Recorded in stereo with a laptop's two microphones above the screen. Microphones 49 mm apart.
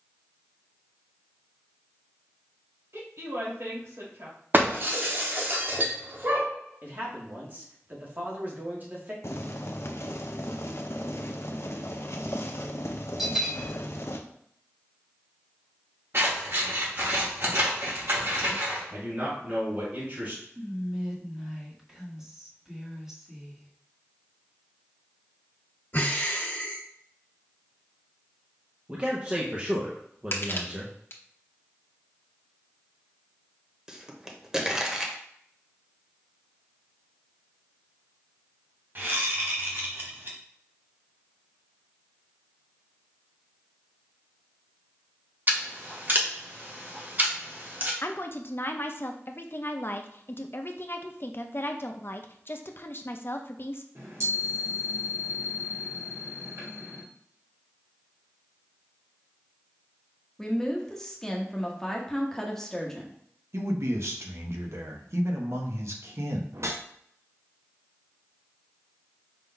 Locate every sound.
2.9 s a woman speaking: 75° right (ahead or behind), 2.5 m
4.5 s breaking glass: 40° right (ahead or behind), 0.7 m
6.8 s a man speaking: 40° right (ahead or behind), 1.2 m
9.2 s boiling: 60° left (ahead or behind), 0.6 m
13.2 s a bell: 5° right (ahead or behind), 1.2 m
16.1 s scissors: 60° right (ahead or behind), 2.5 m
18.9 s a man speaking: 35° right (ahead or behind), 2.5 m
20.6 s whispering: 10° right (ahead or behind), 1.7 m
25.9 s breathing: 40° left (ahead or behind), 1.4 m
28.9 s a man speaking: 25° right (ahead or behind), 0.6 m
30.3 s crushing: 50° left (ahead or behind), 0.8 m
33.9 s a pop: 10° right (ahead or behind), 0.8 m
39.0 s a whoosh: 45° right (ahead or behind), 1.0 m
45.5 s scissors: 40° right (ahead or behind), 0.8 m
48.0 s a woman speaking: 45° left (ahead or behind), 0.6 m
54.0 s a chime: 75° right (ahead or behind), 2 m
60.4 s a woman speaking: 10° left (ahead or behind), 0.7 m
63.5 s a man speaking: 65° right (ahead or behind), 0.9 m
66.5 s a whoosh: 75° right (ahead or behind), 0.6 m